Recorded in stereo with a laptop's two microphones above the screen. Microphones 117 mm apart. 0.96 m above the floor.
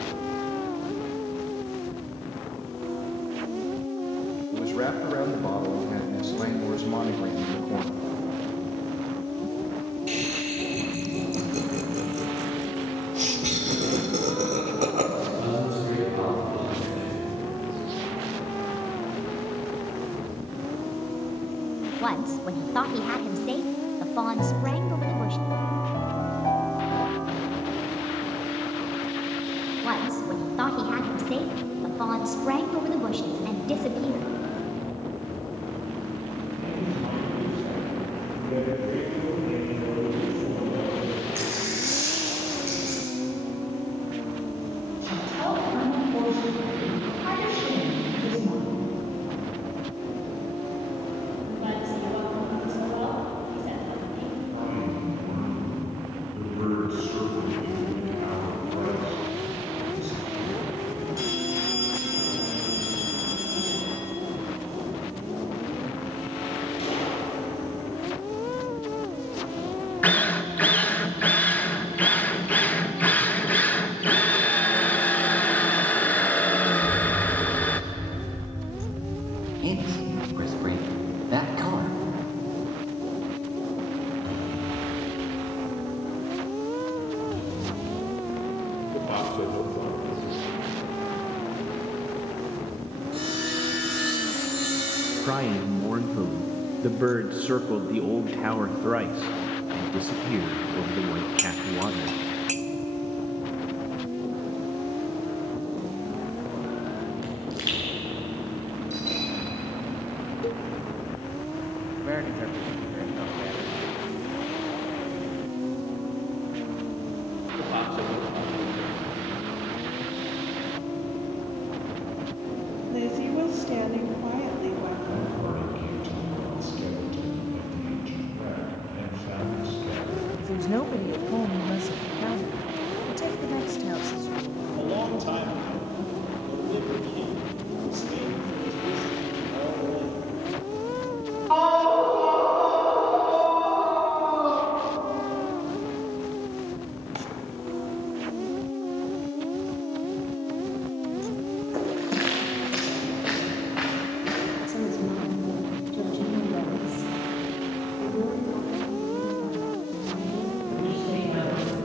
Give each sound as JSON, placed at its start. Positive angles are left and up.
{"t": 4.5, "sound": "a man speaking", "side_deg": 30, "distance_m": 1.3}
{"t": 10.1, "sound": "laughter", "side_deg": -85, "distance_m": 2.5}
{"t": 15.2, "sound": "a man speaking", "side_deg": -80, "distance_m": 9.0}
{"t": 22.0, "sound": "a woman speaking", "side_deg": 5, "distance_m": 0.6}
{"t": 24.4, "sound": "a piano", "side_deg": 35, "distance_m": 3.0}
{"t": 29.8, "sound": "a woman speaking", "side_deg": -5, "distance_m": 2.0}
{"t": 36.6, "sound": "a man speaking", "side_deg": -75, "distance_m": 5.5}
{"t": 41.4, "sound": "a dropped coin", "side_deg": -20, "distance_m": 7.0}
{"t": 45.0, "sound": "a woman speaking", "side_deg": -20, "distance_m": 6.0}
{"t": 51.5, "sound": "a woman speaking", "side_deg": -75, "distance_m": 6.0}
{"t": 54.5, "sound": "a man speaking", "side_deg": -75, "distance_m": 5.0}
{"t": 61.2, "sound": "a phone ringing", "side_deg": -25, "distance_m": 7.0}
{"t": 66.8, "sound": "a gunshot", "side_deg": 55, "distance_m": 5.0}
{"t": 70.0, "sound": "a drill", "side_deg": 15, "distance_m": 1.0}
{"t": 76.8, "sound": "an explosion", "side_deg": -35, "distance_m": 10.0}
{"t": 79.6, "sound": "a man speaking", "side_deg": -40, "distance_m": 2.5}
{"t": 84.2, "sound": "a cupboard door", "side_deg": -40, "distance_m": 9.5}
{"t": 88.9, "sound": "a man speaking", "side_deg": 85, "distance_m": 3.0}
{"t": 93.1, "sound": "sawing", "side_deg": -50, "distance_m": 7.5}
{"t": 95.2, "sound": "a man speaking", "side_deg": -10, "distance_m": 0.7}
{"t": 101.4, "sound": "cutlery clinking", "side_deg": -80, "distance_m": 0.7}
{"t": 107.2, "sound": "a pop", "side_deg": -35, "distance_m": 7.5}
{"t": 108.9, "sound": "a bell", "side_deg": -85, "distance_m": 8.0}
{"t": 110.4, "sound": "a cowbell", "side_deg": 50, "distance_m": 0.7}
{"t": 112.0, "sound": "a man speaking", "side_deg": -20, "distance_m": 1.7}
{"t": 117.5, "sound": "a man speaking", "side_deg": -75, "distance_m": 3.0}
{"t": 122.9, "sound": "a woman speaking", "side_deg": -70, "distance_m": 1.7}
{"t": 125.0, "sound": "a man speaking", "side_deg": -75, "distance_m": 5.0}
{"t": 130.4, "sound": "a woman speaking", "side_deg": 30, "distance_m": 1.0}
{"t": 134.8, "sound": "a man speaking", "side_deg": -70, "distance_m": 2.5}
{"t": 141.5, "sound": "a scream", "side_deg": 0, "distance_m": 1.6}
{"t": 147.2, "sound": "a drawer", "side_deg": -65, "distance_m": 1.4}
{"t": 151.7, "sound": "footsteps", "side_deg": -30, "distance_m": 3.5}
{"t": 154.7, "sound": "a woman speaking", "side_deg": 35, "distance_m": 2.5}
{"t": 158.0, "sound": "a woman speaking", "side_deg": 30, "distance_m": 3.0}
{"t": 160.7, "sound": "a man speaking", "side_deg": -80, "distance_m": 5.5}